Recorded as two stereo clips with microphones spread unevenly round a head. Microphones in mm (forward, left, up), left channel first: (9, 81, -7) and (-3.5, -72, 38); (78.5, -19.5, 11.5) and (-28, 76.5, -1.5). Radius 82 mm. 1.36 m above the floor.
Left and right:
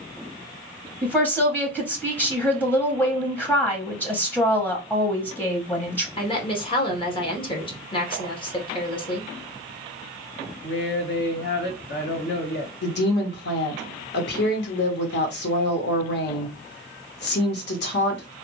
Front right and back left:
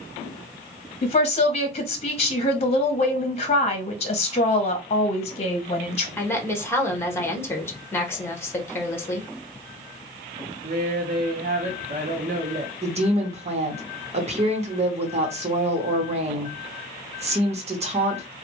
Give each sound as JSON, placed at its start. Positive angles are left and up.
{"t": 1.0, "sound": "a woman speaking", "azimuth_deg": 5, "distance_m": 1.0}
{"t": 6.2, "sound": "a woman speaking", "azimuth_deg": 35, "distance_m": 1.3}
{"t": 10.6, "sound": "a woman speaking", "azimuth_deg": 105, "distance_m": 1.4}
{"t": 12.8, "sound": "a woman speaking", "azimuth_deg": 90, "distance_m": 1.2}